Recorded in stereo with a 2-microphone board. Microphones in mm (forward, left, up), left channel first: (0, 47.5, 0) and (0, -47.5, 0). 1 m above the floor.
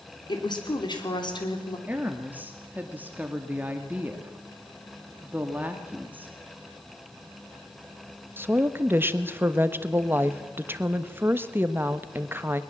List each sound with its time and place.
0.3 s a woman speaking: 50° left (ahead or behind), 3 m
1.9 s a woman speaking: 20° right (ahead or behind), 1.9 m
8.4 s a woman speaking: 20° right (ahead or behind), 1.1 m